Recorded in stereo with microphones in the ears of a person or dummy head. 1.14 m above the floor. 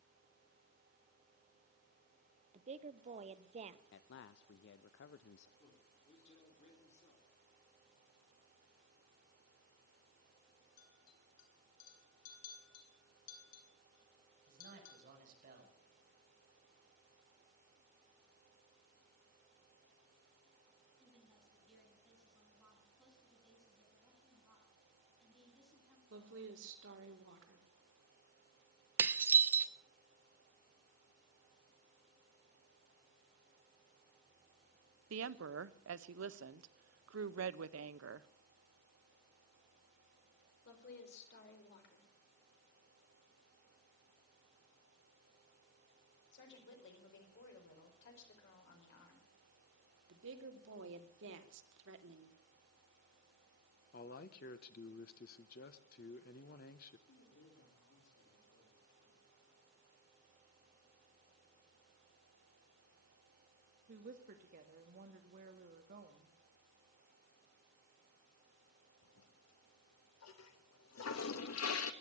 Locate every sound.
2.5 s a woman speaking: 30° right (ahead or behind), 0.6 m
3.9 s a man speaking: 60° left (ahead or behind), 0.6 m
5.6 s a man speaking: 35° left (ahead or behind), 4 m
10.8 s a clink: 85° left, 3 m
14.5 s a man speaking: 55° right (ahead or behind), 6 m
21.0 s a woman speaking: centre (ahead or behind), 8.5 m
26.1 s a woman speaking: 75° right (ahead or behind), 3 m
29.0 s dishes clattering: 15° right (ahead or behind), 0.7 m
35.1 s a woman speaking: 70° right (ahead or behind), 0.8 m
40.6 s a woman speaking: 60° left (ahead or behind), 4 m
46.3 s a woman speaking: 70° left (ahead or behind), 4.5 m
50.1 s a woman speaking: 75° right (ahead or behind), 2 m
53.9 s a man speaking: 50° left (ahead or behind), 1.1 m
57.1 s a man speaking: 75° left (ahead or behind), 3.5 m
63.9 s a woman speaking: 50° right (ahead or behind), 1.5 m
69.0 s a toilet flushing: 80° left, 1.2 m